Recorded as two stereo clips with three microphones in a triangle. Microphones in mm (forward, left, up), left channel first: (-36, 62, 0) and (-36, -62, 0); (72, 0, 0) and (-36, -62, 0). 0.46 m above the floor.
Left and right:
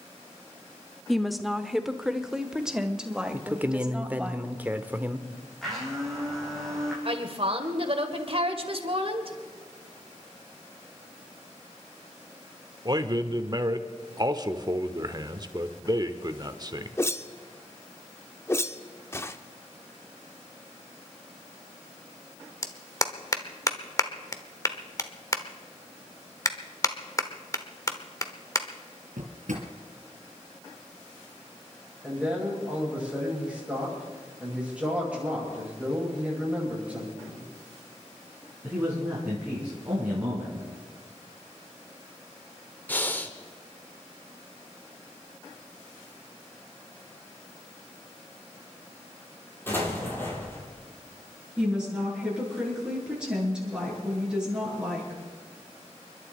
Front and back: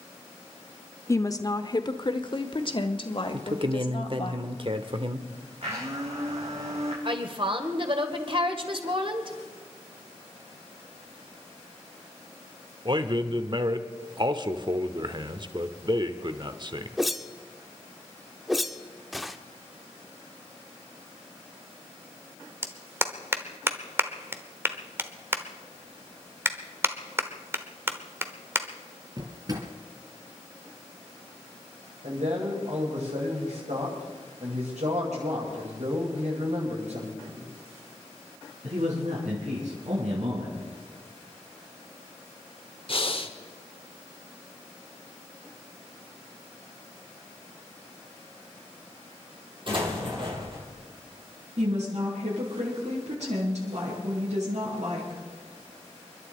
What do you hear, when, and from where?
1.1 s a woman speaking: straight ahead, 0.9 m; by 4.3 s 10° right, 2 m
3.3 s a man speaking: 160° right, 1.0 m
5.6 s a blender: 175° left, 6 m
7.0 s a woman speaking: 115° right, 2 m
12.8 s a man speaking: 125° right, 1.0 m
17.0 s a whoosh: 125° left, 0.7 m
22.6 s a clap: 145° left, 1.1 m
29.2 s a drawer: 95° right, 3 m
32.0 s a man speaking: 170° right, 9.5 m
38.6 s a man speaking: 165° right, 5 m
42.9 s breathing: 20° left, 1.1 m
49.7 s an explosion: 165° left, 6 m
51.6 s a woman speaking: 175° right, 7.5 m